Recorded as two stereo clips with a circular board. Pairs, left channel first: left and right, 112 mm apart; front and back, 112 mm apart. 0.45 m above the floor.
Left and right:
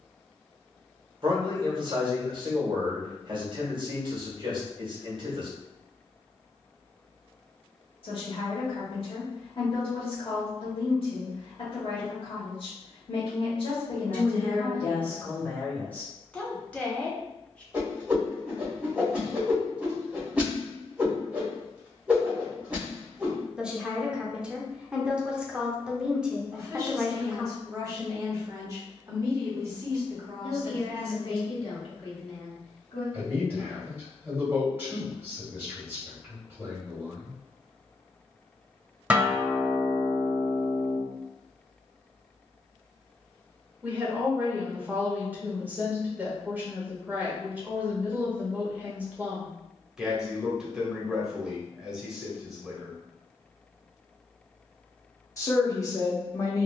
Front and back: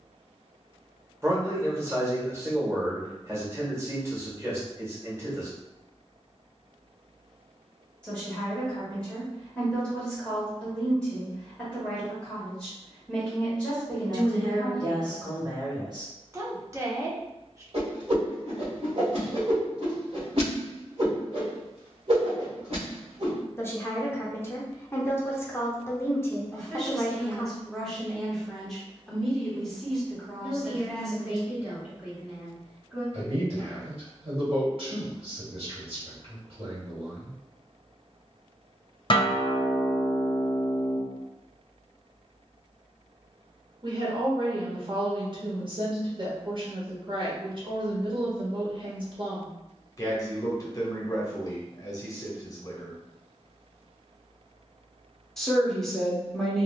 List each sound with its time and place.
1.2 s a man speaking: 120° right, 1.4 m
8.0 s a woman speaking: 75° left, 1.3 m
14.1 s a woman speaking: 155° left, 1.5 m
16.3 s a woman speaking: 155° left, 0.8 m
17.7 s a whoosh: 165° right, 1.5 m
23.6 s a woman speaking: 20° right, 0.7 m
26.5 s a woman speaking: 80° right, 1.3 m
30.4 s a woman speaking: 105° left, 2.0 m
33.1 s a man speaking: 160° right, 2.0 m
39.1 s a guitar: 15° right, 0.7 m
43.8 s a woman speaking: 160° right, 1.0 m
50.0 s a man speaking: 10° right, 0.8 m
55.4 s a woman speaking: 85° left, 0.9 m